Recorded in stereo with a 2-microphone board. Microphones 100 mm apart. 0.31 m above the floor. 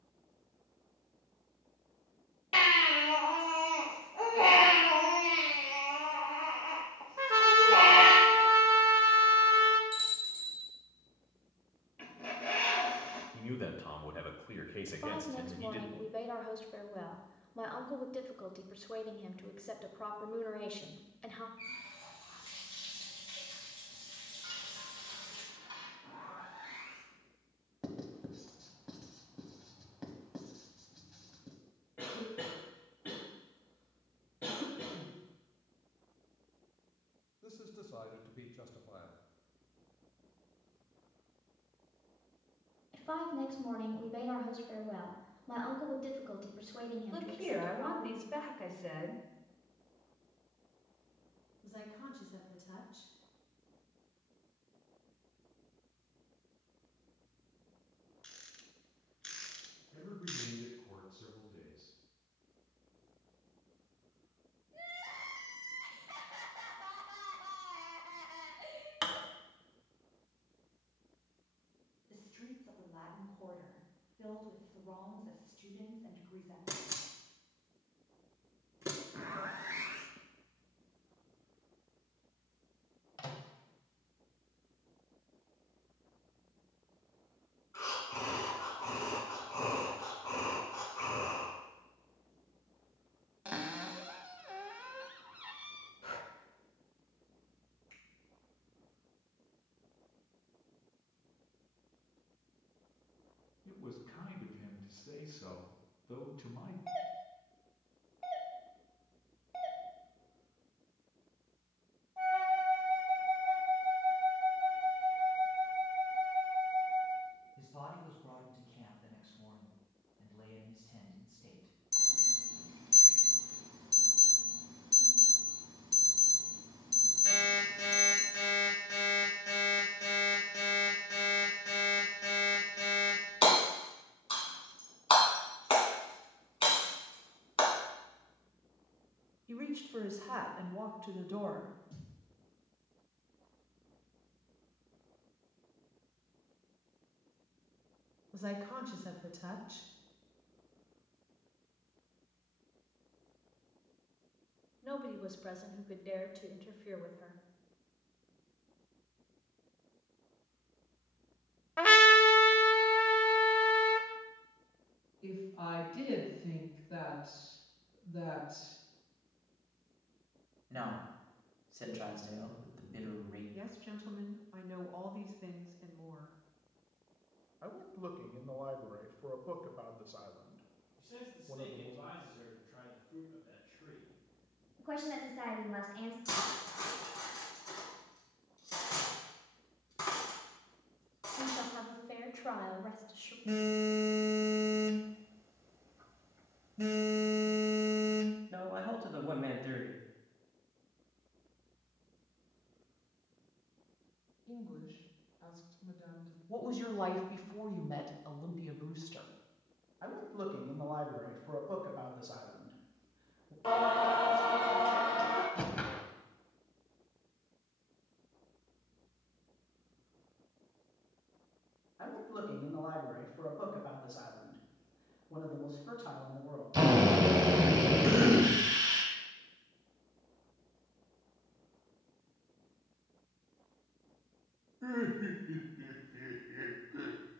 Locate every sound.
2.5 s a baby crying: 65° left (ahead or behind), 4.5 m
7.2 s a trumpet: 30° right (ahead or behind), 1.0 m
9.9 s a bell: 55° left (ahead or behind), 3 m
12.0 s a bird: 15° left (ahead or behind), 1.5 m
13.3 s a man speaking: 25° left (ahead or behind), 0.9 m
14.9 s a woman speaking: 10° left (ahead or behind), 0.9 m
21.6 s a running tap: 60° left (ahead or behind), 3 m
24.4 s a chime: 55° right (ahead or behind), 1.9 m
26.0 s a zipper: 70° left (ahead or behind), 4 m
27.8 s writing: 5° right (ahead or behind), 1.3 m
32.0 s a cough: 20° left (ahead or behind), 1.8 m
37.4 s a man speaking: 40° left (ahead or behind), 1.0 m
42.9 s a woman speaking: 10° left (ahead or behind), 1.6 m
47.1 s a woman speaking: 5° left (ahead or behind), 1.5 m
51.6 s a woman speaking: 75° left (ahead or behind), 3.5 m
58.2 s a rattle: 10° left (ahead or behind), 0.9 m
59.9 s a man speaking: 65° left (ahead or behind), 4 m
64.7 s crying: 40° right (ahead or behind), 1.0 m
69.0 s dishes clattering: 5° right (ahead or behind), 1.2 m
72.1 s a woman speaking: 55° left (ahead or behind), 3.5 m
76.7 s a camera shutter: 30° right (ahead or behind), 1.3 m
79.1 s a zipper: 30° right (ahead or behind), 0.7 m
83.2 s a microwave: 45° left (ahead or behind), 1.0 m
87.7 s breathing: 35° left (ahead or behind), 1.9 m
93.5 s a cupboard door: 15° right (ahead or behind), 0.7 m
96.0 s breathing: 80° left, 0.6 m
97.9 s a finger snap: 60° left (ahead or behind), 2.5 m
103.7 s a man speaking: 55° left (ahead or behind), 2 m
106.9 s a doorbell: 5° left (ahead or behind), 1.7 m
112.2 s a flute: 15° right (ahead or behind), 1.4 m
117.6 s a man speaking: 45° left (ahead or behind), 1.6 m
121.9 s an alarm: 40° right (ahead or behind), 3 m
127.2 s an alarm clock: 35° left (ahead or behind), 4 m
133.4 s hammering: 70° left (ahead or behind), 1.9 m
139.5 s a woman speaking: 30° right (ahead or behind), 1.0 m
141.9 s a thud: 55° left (ahead or behind), 3 m
148.3 s a woman speaking: 25° right (ahead or behind), 1.0 m
154.8 s a woman speaking: 5° left (ahead or behind), 1.2 m
161.8 s a trumpet: 15° left (ahead or behind), 0.5 m
165.2 s a woman speaking: 65° left (ahead or behind), 4 m
170.7 s a man speaking: 35° right (ahead or behind), 1.9 m
173.5 s a woman speaking: 25° right (ahead or behind), 1.6 m
177.6 s a man speaking: 20° right (ahead or behind), 0.9 m
181.0 s a man speaking: 50° left (ahead or behind), 3.5 m
184.8 s a woman speaking: centre (ahead or behind), 1.6 m
186.2 s cutlery clinking: 40° left (ahead or behind), 1.9 m
191.4 s a woman speaking: 35° left (ahead or behind), 1.4 m
193.4 s a phone buzzing: 30° right (ahead or behind), 0.5 m
198.5 s a man speaking: 30° right (ahead or behind), 1.8 m
204.5 s a woman speaking: 50° left (ahead or behind), 2 m
206.5 s a woman speaking: 35° left (ahead or behind), 1.3 m
210.0 s a man speaking: 50° right (ahead or behind), 1.6 m
213.6 s singing: 60° left (ahead or behind), 2 m
215.6 s a whoosh: 15° left (ahead or behind), 0.7 m
222.0 s a man speaking: 50° left (ahead or behind), 3.5 m
226.7 s a drill: 45° right (ahead or behind), 1.3 m
228.0 s a cough: 25° right (ahead or behind), 1.3 m
234.8 s laughter: 35° right (ahead or behind), 2 m